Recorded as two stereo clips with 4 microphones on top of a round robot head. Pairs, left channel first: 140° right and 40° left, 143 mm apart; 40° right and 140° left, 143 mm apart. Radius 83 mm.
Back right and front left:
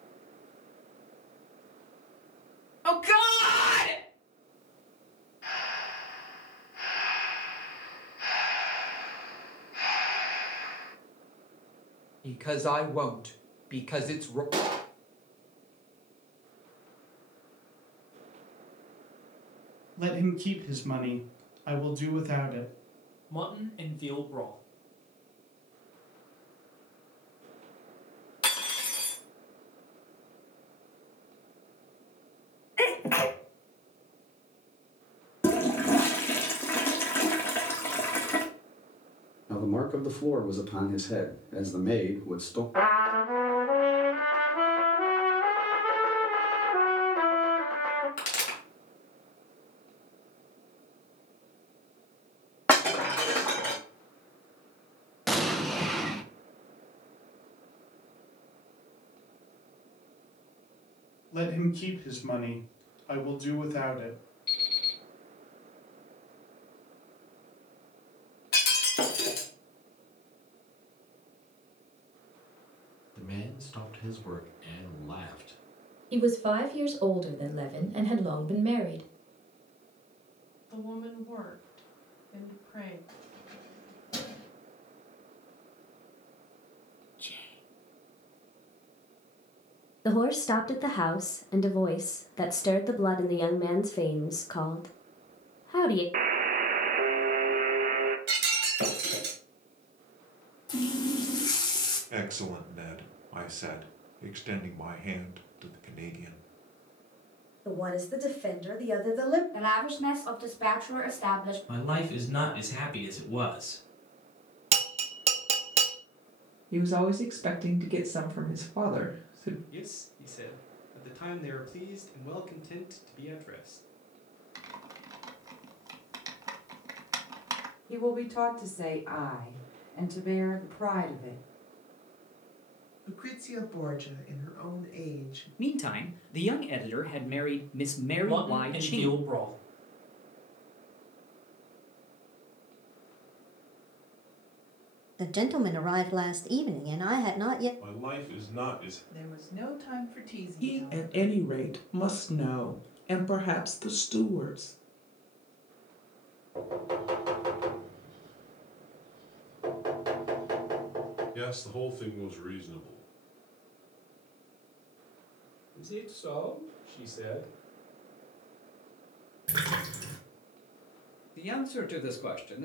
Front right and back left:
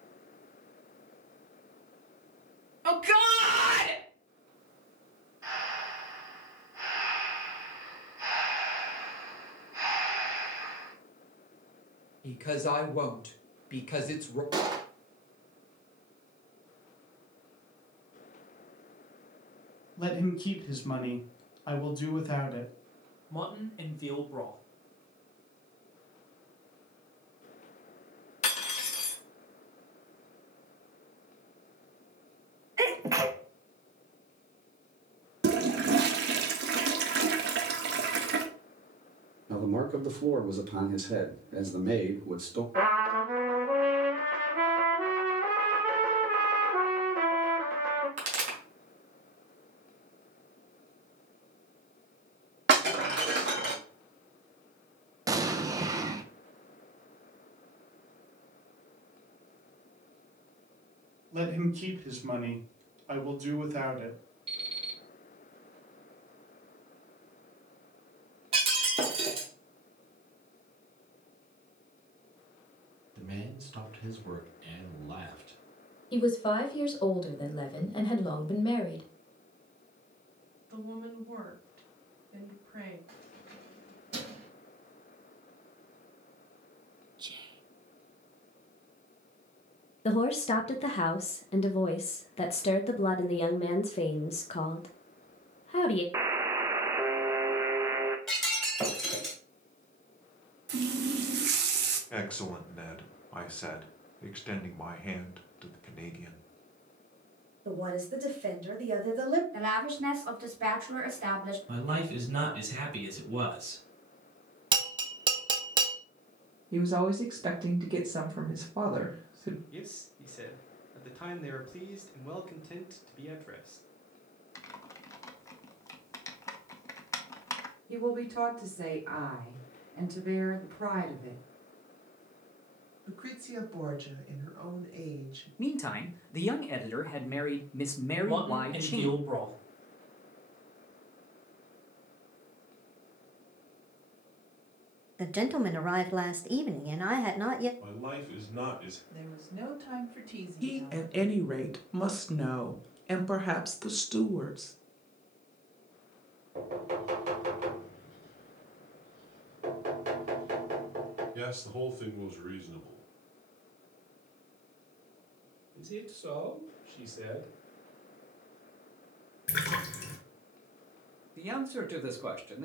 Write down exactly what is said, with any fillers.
Oh, God! Because I won't. Because it's wrong. Let him keep his money. I will do without it. Mutton and veal broth. Now the mark of the floor was upon his head, as the maid would stop. Let him keep his money. I will do without it. The man stopped his work and laughed. He was five years older than Levin and had long been married. The woman worked and prayed. The horse stopped at the house, and a voice that stirred the blood in the young man's veins called, "Howdy." Excellent, Ned, I said, extending my hand to the Canadian. The one is the defender, the other the lip. The lavishness of this bachelor established. My life is not as happy as it was. He was always expecting to get some from his father. So yes, he said. At the time they were pleased and well content to be at rest. He will be taught to say I, and to bear the pride of it. Lucrezia Borgia in her own age. Meantime, the young editor had married Miss Mary Y. and veal broth. The gentleman arrived last evening, and I had not yet... My life is not as... There was no time for teasing. He, at any rate, must know, and perhaps the stewards. Yes, the whole thing was reasonable. Is it so? She said. The answer to this question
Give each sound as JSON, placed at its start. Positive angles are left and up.
{"t": 2.9, "sound": "a shout", "azimuth_deg": 140, "distance_m": 2.0}
{"t": 5.4, "sound": "breathing", "azimuth_deg": -150, "distance_m": 1.4}
{"t": 12.2, "sound": "a woman speaking", "azimuth_deg": -60, "distance_m": 1.2}
{"t": 14.5, "sound": "a gunshot", "azimuth_deg": 90, "distance_m": 1.1}
{"t": 20.0, "sound": "a man speaking", "azimuth_deg": 20, "distance_m": 1.3}
{"t": 23.3, "sound": "a man speaking", "azimuth_deg": -95, "distance_m": 1.2}
{"t": 28.4, "sound": "cutlery clinking", "azimuth_deg": -85, "distance_m": 1.0}
{"t": 32.8, "sound": "a sneeze", "azimuth_deg": 170, "distance_m": 0.6}
{"t": 35.4, "sound": "a toilet flushing", "azimuth_deg": 140, "distance_m": 0.7}
{"t": 39.5, "sound": "a man speaking", "azimuth_deg": 140, "distance_m": 2.0}
{"t": 42.7, "sound": "a trumpet", "azimuth_deg": 130, "distance_m": 3.0}
{"t": 48.2, "sound": "a pop", "azimuth_deg": 180, "distance_m": 1.9}
{"t": 52.7, "sound": "breaking glass", "azimuth_deg": 140, "distance_m": 2.0}
{"t": 55.3, "sound": "an explosion", "azimuth_deg": 130, "distance_m": 0.6}
{"t": 61.3, "sound": "a man speaking", "azimuth_deg": 180, "distance_m": 2.0}
{"t": 64.5, "sound": "an alarm clock", "azimuth_deg": -165, "distance_m": 2.5}
{"t": 68.5, "sound": "breaking glass", "azimuth_deg": -165, "distance_m": 1.1}
{"t": 73.2, "sound": "a man speaking", "azimuth_deg": 140, "distance_m": 3.5}
{"t": 76.1, "sound": "a woman speaking", "azimuth_deg": 10, "distance_m": 1.1}
{"t": 80.7, "sound": "a woman speaking", "azimuth_deg": 150, "distance_m": 3.0}
{"t": 83.1, "sound": "keys jangling", "azimuth_deg": 150, "distance_m": 3.0}
{"t": 87.2, "sound": "whispering", "azimuth_deg": 155, "distance_m": 0.6}
{"t": 90.0, "sound": "a woman speaking", "azimuth_deg": -80, "distance_m": 0.5}
{"t": 96.1, "sound": "a buzzer", "azimuth_deg": 70, "distance_m": 0.6}
{"t": 98.3, "sound": "breaking glass", "azimuth_deg": 50, "distance_m": 1.7}
{"t": 100.7, "sound": "a running tap", "azimuth_deg": 155, "distance_m": 0.7}
{"t": 102.1, "sound": "a man speaking", "azimuth_deg": 40, "distance_m": 1.1}
{"t": 107.7, "sound": "a woman speaking", "azimuth_deg": 125, "distance_m": 2.5}
{"t": 109.5, "sound": "a woman speaking", "azimuth_deg": 160, "distance_m": 3.0}
{"t": 111.7, "sound": "a man speaking", "azimuth_deg": -175, "distance_m": 3.5}
{"t": 114.7, "sound": "a bell", "azimuth_deg": 85, "distance_m": 0.7}
{"t": 116.7, "sound": "a woman speaking", "azimuth_deg": 85, "distance_m": 1.0}
{"t": 119.7, "sound": "a man speaking", "azimuth_deg": -120, "distance_m": 1.1}
{"t": 124.5, "sound": "typing on a keyboard", "azimuth_deg": 5, "distance_m": 0.7}
{"t": 127.9, "sound": "a woman speaking", "azimuth_deg": 150, "distance_m": 2.0}
{"t": 133.1, "sound": "a woman speaking", "azimuth_deg": -160, "distance_m": 2.0}
{"t": 135.6, "sound": "a man speaking", "azimuth_deg": -110, "distance_m": 0.9}
{"t": 138.2, "sound": "a man speaking", "azimuth_deg": 90, "distance_m": 1.6}
{"t": 145.2, "sound": "a woman speaking", "azimuth_deg": 70, "distance_m": 0.7}
{"t": 147.8, "sound": "a man speaking", "azimuth_deg": 165, "distance_m": 2.0}
{"t": 149.1, "sound": "a woman speaking", "azimuth_deg": -170, "distance_m": 2.5}
{"t": 150.6, "sound": "a woman speaking", "azimuth_deg": -125, "distance_m": 0.9}
{"t": 156.6, "sound": "knocking", "azimuth_deg": 100, "distance_m": 1.8}
{"t": 161.3, "sound": "a man speaking", "azimuth_deg": 135, "distance_m": 3.5}
{"t": 165.8, "sound": "a man speaking", "azimuth_deg": 160, "distance_m": 3.0}
{"t": 169.5, "sound": "a splash", "azimuth_deg": -25, "distance_m": 1.1}
{"t": 171.4, "sound": "a man speaking", "azimuth_deg": -145, "distance_m": 1.2}